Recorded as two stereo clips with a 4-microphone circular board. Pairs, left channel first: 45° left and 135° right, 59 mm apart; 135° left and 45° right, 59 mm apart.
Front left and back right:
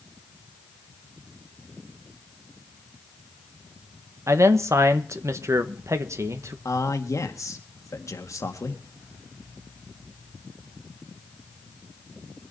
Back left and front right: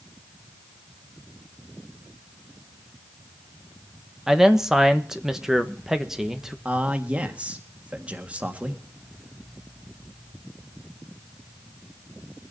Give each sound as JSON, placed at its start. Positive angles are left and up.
{"t": 4.3, "sound": "a man speaking", "azimuth_deg": -125, "distance_m": 1.3}
{"t": 6.7, "sound": "a man speaking", "azimuth_deg": 25, "distance_m": 1.6}